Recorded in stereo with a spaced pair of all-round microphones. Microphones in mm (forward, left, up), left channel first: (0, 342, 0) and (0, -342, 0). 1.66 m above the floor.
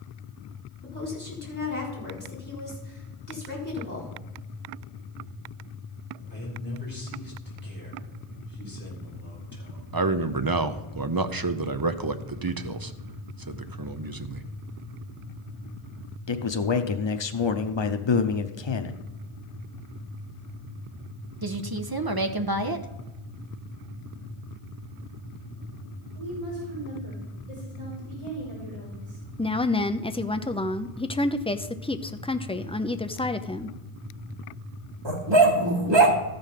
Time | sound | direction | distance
0.8 | a woman speaking | 15° left (ahead or behind) | 4 m
6.3 | a man speaking | 15° left (ahead or behind) | 4 m
9.9 | a man speaking | 35° right (ahead or behind) | 0.6 m
16.3 | a man speaking | 45° left (ahead or behind) | 0.6 m
21.4 | a woman speaking | 35° right (ahead or behind) | 0.8 m
26.1 | a woman speaking | 55° right (ahead or behind) | 4 m
29.4 | a woman speaking | 10° left (ahead or behind) | 0.5 m
35.0 | a dog barking | 40° right (ahead or behind) | 1.3 m